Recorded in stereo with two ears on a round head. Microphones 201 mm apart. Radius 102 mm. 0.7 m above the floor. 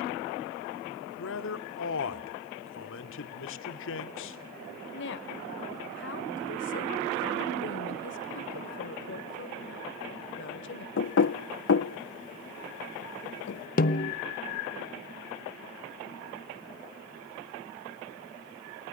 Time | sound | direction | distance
1.2 | a man speaking | 60° left (ahead or behind) | 2 m
4.9 | a woman speaking | 55° left (ahead or behind) | 2.5 m
11.0 | knocking | 55° left (ahead or behind) | 0.5 m
13.8 | a snare drum | 40° left (ahead or behind) | 1.0 m